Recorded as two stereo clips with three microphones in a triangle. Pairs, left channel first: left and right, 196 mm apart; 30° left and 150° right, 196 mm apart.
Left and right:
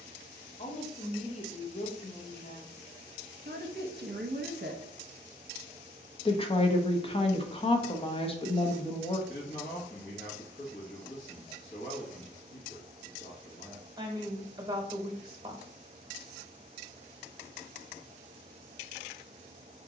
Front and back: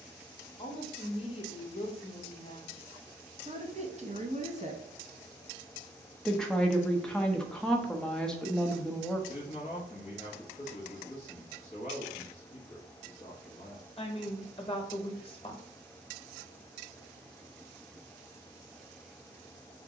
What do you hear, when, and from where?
0.6 s a woman speaking: 65° left, 0.8 m
3.5 s a woman speaking: 100° right, 0.8 m
6.2 s a woman speaking: 115° left, 0.7 m
9.3 s a man speaking: 70° left, 1.4 m
14.0 s a woman speaking: 25° right, 0.8 m